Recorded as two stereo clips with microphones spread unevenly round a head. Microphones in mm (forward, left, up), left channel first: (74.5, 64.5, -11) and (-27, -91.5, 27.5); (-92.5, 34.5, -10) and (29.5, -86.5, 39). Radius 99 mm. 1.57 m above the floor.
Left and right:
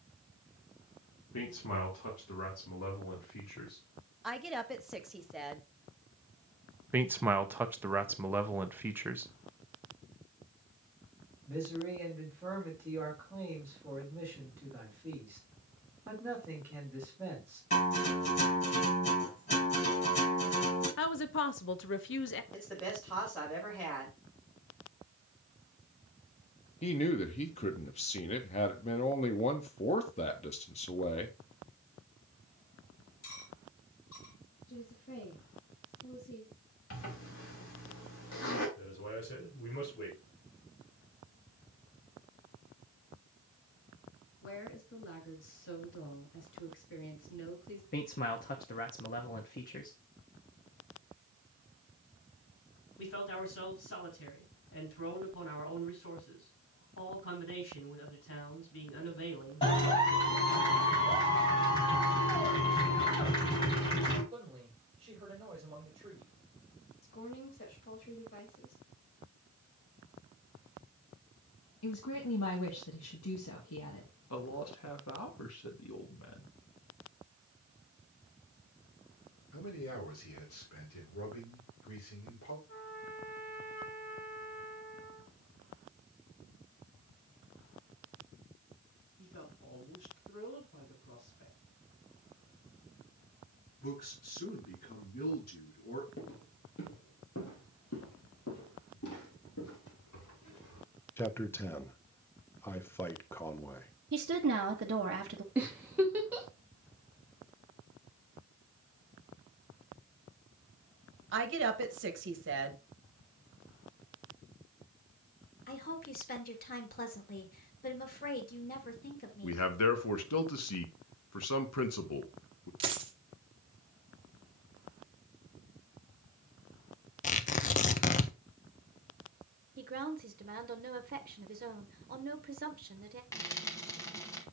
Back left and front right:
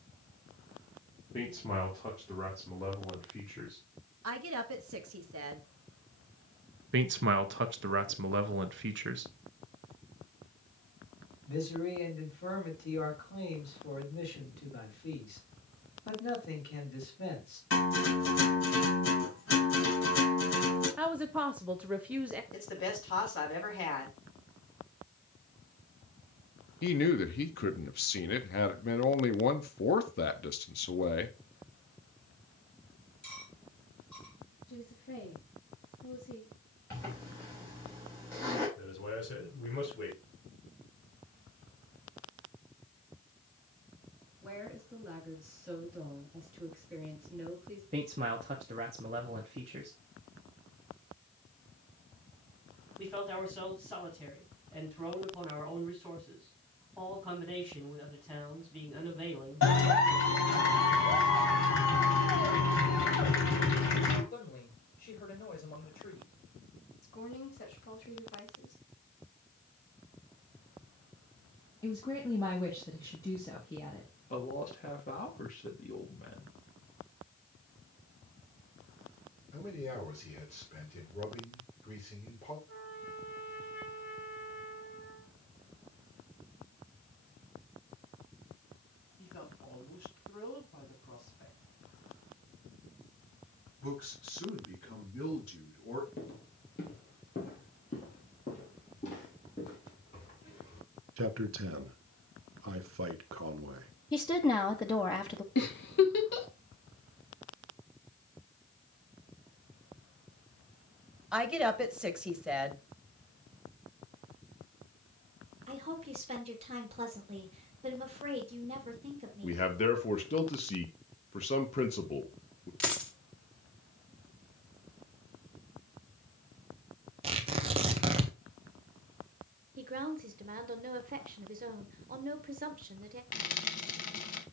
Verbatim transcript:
Faint smile touched the rat's malevolent features. I get up at six, he said. Faint smile touched the rat's malevolent features. Misery and infirmity are claims for admission to thy feast, but nothing can dispense. How is it possible to refuse? It's the best toss I've ever had. He knew that he couldn't have seen it had it been only one-fourth that distance away. Josephine, who is he? That is why I said we must wait. Where is the laggard so dull as to experience no pleasing? Faint smile touched the rat's malevolent features. We felt ourselves solitary and thrown upon our own resources, all combination with other towns being unavailing. Suddenly, she heard a noise among the trees. Scorning such paltry devices. It was greatly my wish that he should do so, he added. A lost half hour, said the old man. How many hours he had spent in rubbing, greasing, and polishing. He felt almost thrilled by the prospect. Books soon become mildewed or... Chapter ten. I Fight Conway. He stood now at the door after the... I get up at six, he said. I hope you spend your time pleasantly, but I'm afraid you never think of me. We have therefore still to seek for some principle. He grounds his demand on no affection of his own, on no presumption that...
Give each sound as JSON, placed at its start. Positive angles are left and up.
{"t": 1.3, "sound": "a man speaking", "azimuth_deg": 70, "distance_m": 2.0}
{"t": 4.2, "sound": "a woman speaking", "azimuth_deg": -35, "distance_m": 1.1}
{"t": 6.9, "sound": "a man speaking", "azimuth_deg": -45, "distance_m": 0.9}
{"t": 11.4, "sound": "a man speaking", "azimuth_deg": 155, "distance_m": 4.0}
{"t": 17.7, "sound": "a guitar", "azimuth_deg": 115, "distance_m": 6.0}
{"t": 21.0, "sound": "a woman speaking", "azimuth_deg": 30, "distance_m": 0.8}
{"t": 22.5, "sound": "a man speaking", "azimuth_deg": 145, "distance_m": 4.0}
{"t": 26.8, "sound": "a man speaking", "azimuth_deg": 110, "distance_m": 0.8}
{"t": 33.2, "sound": "cutlery clinking", "azimuth_deg": 45, "distance_m": 4.5}
{"t": 34.7, "sound": "a woman speaking", "azimuth_deg": 105, "distance_m": 3.5}
{"t": 36.9, "sound": "a zipper", "azimuth_deg": 60, "distance_m": 3.0}
{"t": 38.8, "sound": "a man speaking", "azimuth_deg": 95, "distance_m": 4.5}
{"t": 44.4, "sound": "a woman speaking", "azimuth_deg": 40, "distance_m": 4.0}
{"t": 47.9, "sound": "a man speaking", "azimuth_deg": 15, "distance_m": 1.0}
{"t": 53.0, "sound": "a man speaking", "azimuth_deg": 50, "distance_m": 5.0}
{"t": 59.6, "sound": "a clap", "azimuth_deg": 125, "distance_m": 5.0}
{"t": 64.3, "sound": "a man speaking", "azimuth_deg": 170, "distance_m": 4.5}
{"t": 67.0, "sound": "a woman speaking", "azimuth_deg": 100, "distance_m": 3.5}
{"t": 71.8, "sound": "a woman speaking", "azimuth_deg": 55, "distance_m": 1.5}
{"t": 74.3, "sound": "a man speaking", "azimuth_deg": 80, "distance_m": 1.5}
{"t": 79.5, "sound": "a man speaking", "azimuth_deg": 75, "distance_m": 4.0}
{"t": 82.7, "sound": "a trumpet", "azimuth_deg": 95, "distance_m": 5.0}
{"t": 89.2, "sound": "a woman speaking", "azimuth_deg": 95, "distance_m": 5.5}
{"t": 93.8, "sound": "a man speaking", "azimuth_deg": 105, "distance_m": 6.0}
{"t": 96.2, "sound": "footsteps", "azimuth_deg": 90, "distance_m": 2.5}
{"t": 101.2, "sound": "a man speaking", "azimuth_deg": -20, "distance_m": 0.9}
{"t": 104.1, "sound": "a woman speaking", "azimuth_deg": -155, "distance_m": 0.9}
{"t": 105.5, "sound": "a giggle", "azimuth_deg": 155, "distance_m": 1.4}
{"t": 111.3, "sound": "a woman speaking", "azimuth_deg": -125, "distance_m": 1.2}
{"t": 115.7, "sound": "a woman speaking", "azimuth_deg": 10, "distance_m": 1.7}
{"t": 119.4, "sound": "a man speaking", "azimuth_deg": 70, "distance_m": 1.0}
{"t": 122.8, "sound": "a dropped coin", "azimuth_deg": -120, "distance_m": 1.2}
{"t": 127.2, "sound": "tearing paper", "azimuth_deg": 5, "distance_m": 0.5}
{"t": 129.8, "sound": "a woman speaking", "azimuth_deg": -80, "distance_m": 1.2}
{"t": 133.3, "sound": "frying", "azimuth_deg": 140, "distance_m": 0.8}